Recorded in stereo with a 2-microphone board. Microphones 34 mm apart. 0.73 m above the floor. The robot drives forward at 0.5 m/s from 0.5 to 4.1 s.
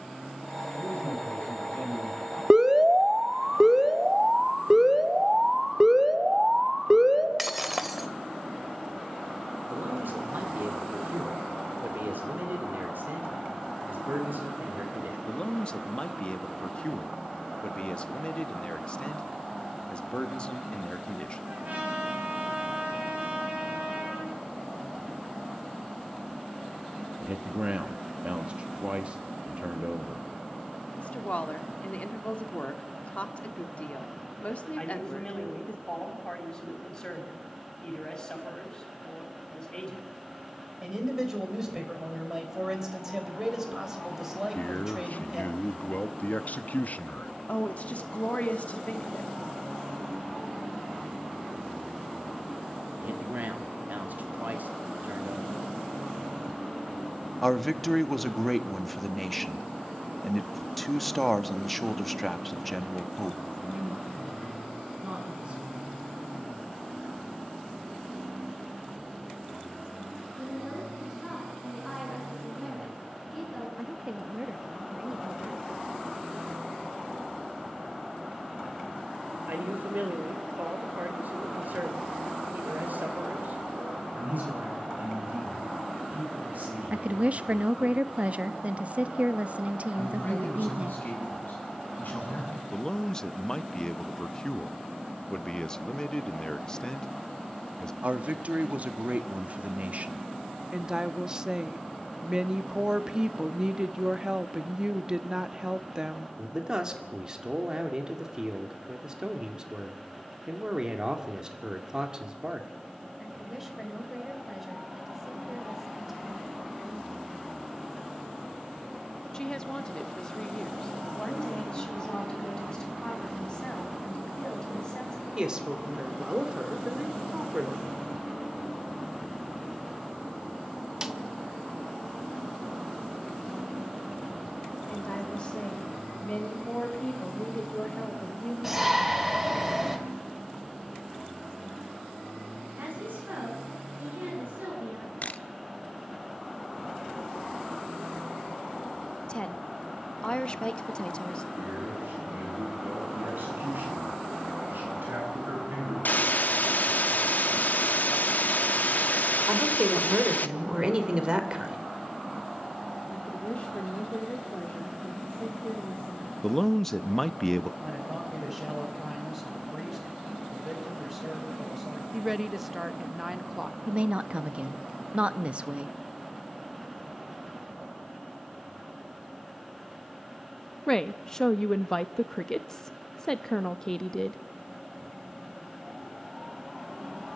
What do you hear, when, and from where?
0.7 s a man speaking: 75° left (ahead or behind), 5 m; by 2.4 s 70° left (ahead or behind), 5 m
2.5 s an alarm: 20° right (ahead or behind), 0.9 m; by 7.3 s 10° right (ahead or behind), 1.6 m
7.4 s breaking glass: 5° right (ahead or behind), 1.2 m
9.7 s a man speaking: 65° right (ahead or behind), 2.5 m
15.3 s a man speaking: 30° left (ahead or behind), 1.1 m
21.5 s a trumpet: 45° right (ahead or behind), 6 m
27.2 s a man speaking: 40° right (ahead or behind), 1.0 m
31.0 s a woman speaking: 40° left (ahead or behind), 1.3 m
34.8 s a man speaking: 25° left (ahead or behind), 5 m
40.8 s a man speaking: 15° right (ahead or behind), 3.5 m
44.5 s a man speaking: 45° left (ahead or behind), 0.6 m
47.5 s a woman speaking: 45° left (ahead or behind), 1.5 m
53.0 s a man speaking: 55° right (ahead or behind), 1.8 m
57.4 s a man speaking: 5° left (ahead or behind), 1.0 m
63.6 s a woman speaking: 35° right (ahead or behind), 6 m
70.4 s a woman speaking: centre (ahead or behind), 7 m
73.8 s a woman speaking: 20° right (ahead or behind), 0.9 m
79.5 s a man speaking: 55° right (ahead or behind), 3 m
84.1 s a man speaking: 50° right (ahead or behind), 7.5 m
86.9 s a woman speaking: 40° right (ahead or behind), 0.6 m
90.0 s a man speaking: 50° left (ahead or behind), 8.5 m
92.7 s a man speaking: 20° left (ahead or behind), 0.5 m
98.0 s a man speaking: 45° right (ahead or behind), 1.0 m
100.7 s a woman speaking: 20° right (ahead or behind), 0.8 m
106.4 s a man speaking: 20° right (ahead or behind), 2 m
113.2 s a woman speaking: 5° right (ahead or behind), 3 m
119.3 s a woman speaking: 20° left (ahead or behind), 1.0 m
121.1 s a woman speaking: 25° left (ahead or behind), 4.5 m
125.3 s a woman speaking: 25° right (ahead or behind), 2.5 m
131.0 s a snare drum: 15° right (ahead or behind), 1.0 m
134.9 s a woman speaking: 30° left (ahead or behind), 4 m
138.6 s a shout: 5° right (ahead or behind), 3 m
142.8 s a woman speaking: 60° right (ahead or behind), 9 m
145.2 s a camera shutter: 45° left (ahead or behind), 0.8 m
149.3 s a woman speaking: 25° left (ahead or behind), 0.7 m
151.5 s a man speaking: 70° right (ahead or behind), 10 m
156.1 s a hiss: 55° left (ahead or behind), 0.7 m
159.5 s a woman speaking: 30° right (ahead or behind), 2.5 m
163.1 s a woman speaking: 40° left (ahead or behind), 1.5 m
166.4 s a man speaking: 10° left (ahead or behind), 0.5 m
167.8 s a man speaking: centre (ahead or behind), 3 m
172.1 s a woman speaking: 10° right (ahead or behind), 0.7 m
173.9 s a woman speaking: 35° right (ahead or behind), 0.6 m
180.9 s a woman speaking: 15° left (ahead or behind), 0.5 m